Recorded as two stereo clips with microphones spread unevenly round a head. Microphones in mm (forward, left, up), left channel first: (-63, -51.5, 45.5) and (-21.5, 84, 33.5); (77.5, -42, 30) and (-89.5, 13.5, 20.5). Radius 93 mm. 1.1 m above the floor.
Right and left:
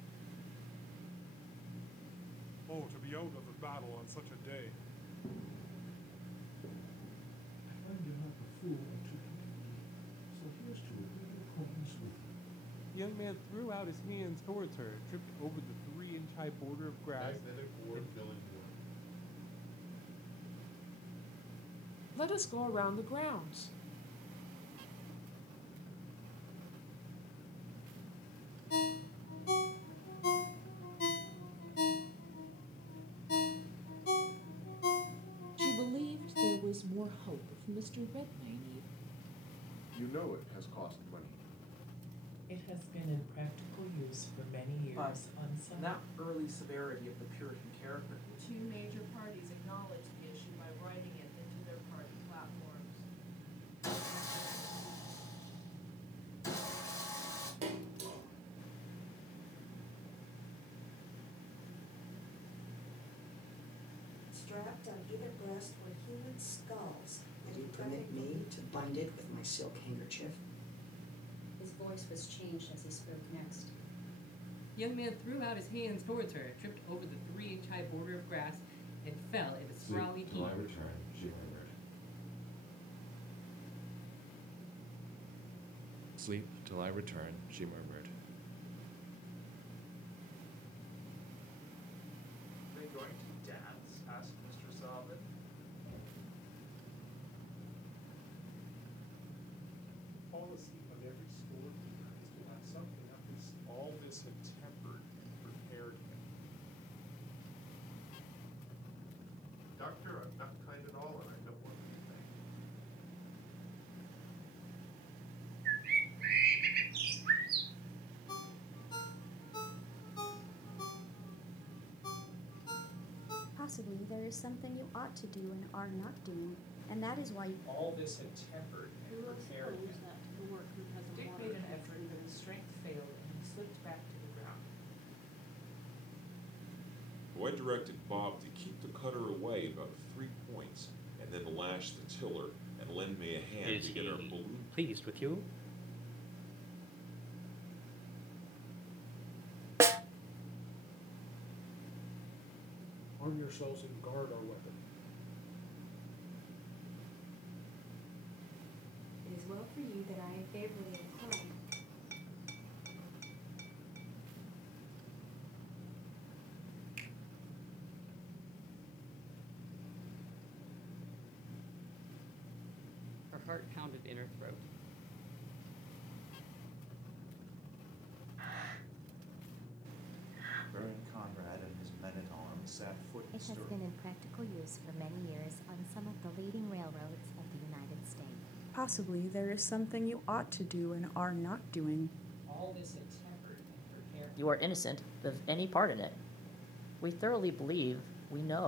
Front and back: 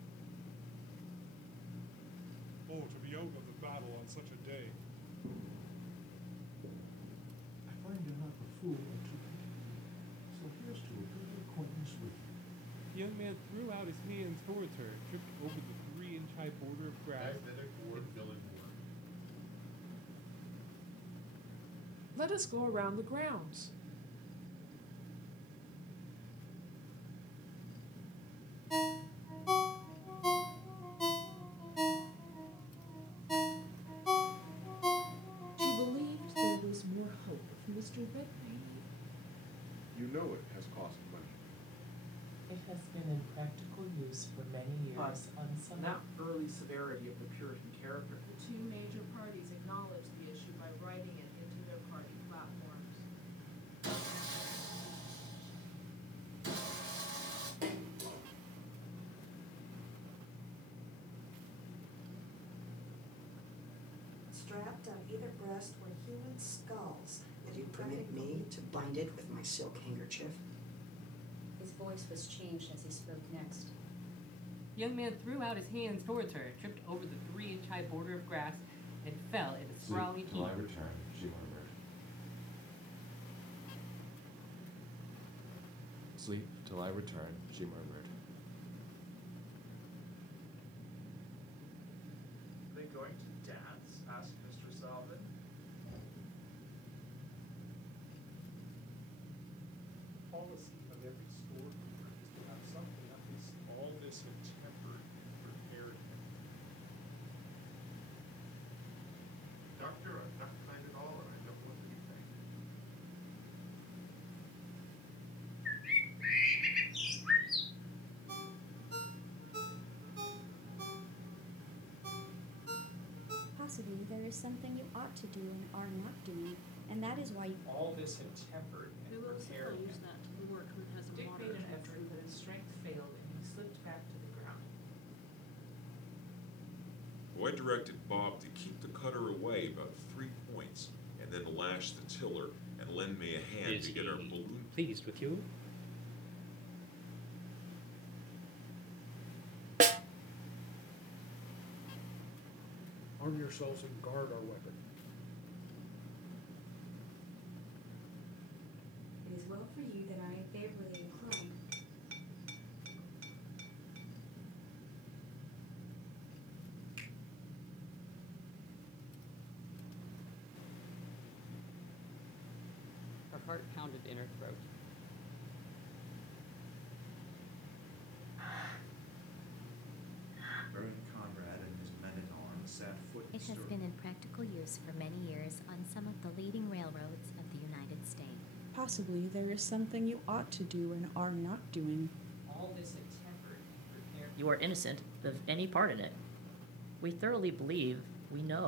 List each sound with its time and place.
2.7 s a man speaking: 175° left, 1.0 m
5.2 s footsteps: 170° right, 2 m; by 7.4 s 175° right, 3.5 m
7.7 s a man speaking: 130° right, 2.5 m
12.9 s a man speaking: 175° right, 0.5 m
17.2 s a man speaking: 165° right, 5 m
22.2 s a woman speaking: 155° right, 1.1 m
28.7 s a ringtone: 105° right, 1.0 m
35.6 s a woman speaking: 125° left, 1.0 m
39.9 s a man speaking: 160° right, 2.0 m
42.5 s a woman speaking: 135° right, 5 m
45.0 s a woman speaking: straight behind, 7.5 m
48.2 s a woman speaking: straight behind, 7 m
53.8 s sawing: 175° right, 3 m
57.6 s a splash: 115° left, 2.5 m
64.3 s a woman speaking: 155° right, 6.5 m
67.4 s a man speaking: 155° right, 4.5 m
71.6 s a woman speaking: 150° right, 4.5 m
74.8 s a man speaking: 115° right, 1.9 m
79.8 s a man speaking: 125° right, 2.5 m
86.2 s a man speaking: 95° left, 0.6 m
92.7 s a woman speaking: straight behind, 8 m
95.8 s knocking: 155° right, 4.5 m
100.1 s a man speaking: 150° right, 6 m
103.7 s a man speaking: straight behind, 1.8 m
109.8 s a man speaking: 165° right, 6.5 m
115.7 s a bird: 75° left, 1.4 m
118.3 s a ringtone: 170° right, 1.9 m
123.6 s a woman speaking: 165° right, 0.7 m
127.7 s a man speaking: 165° right, 5 m
129.1 s a woman speaking: 5° left, 1.1 m
131.2 s a woman speaking: straight behind, 5.5 m
137.3 s a man speaking: 15° left, 1.4 m
143.7 s a man speaking: 145° left, 1.0 m
149.8 s a snare drum: 140° left, 0.6 m
153.2 s a man speaking: 60° right, 1.0 m
159.2 s a woman speaking: 155° left, 3 m
160.9 s a clink: 145° left, 1.5 m
167.0 s a finger snap: 95° left, 2.5 m
173.3 s a man speaking: 45° left, 0.7 m
178.4 s breathing: 90° left, 2.5 m
180.7 s a man speaking: 135° left, 1.8 m
183.3 s a woman speaking: 5° left, 0.5 m
188.7 s a woman speaking: straight behind, 0.7 m
192.5 s a man speaking: 105° left, 4 m
194.4 s a man speaking: 175° right, 0.8 m